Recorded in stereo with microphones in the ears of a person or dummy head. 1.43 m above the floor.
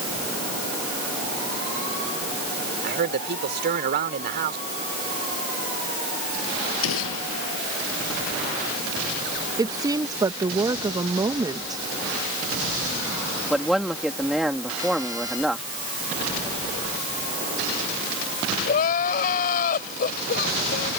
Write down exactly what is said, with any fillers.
I heard the people stirring around in the house. It seems but the work of a moment. But one look at the man before me was enough.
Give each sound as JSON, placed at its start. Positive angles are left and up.
{"t": 2.8, "sound": "a man speaking", "side_deg": -55}
{"t": 6.8, "sound": "a gunshot", "side_deg": 75}
{"t": 9.6, "sound": "a woman speaking", "side_deg": -20}
{"t": 13.5, "sound": "a man speaking", "side_deg": 0}
{"t": 18.7, "sound": "crying", "side_deg": 45}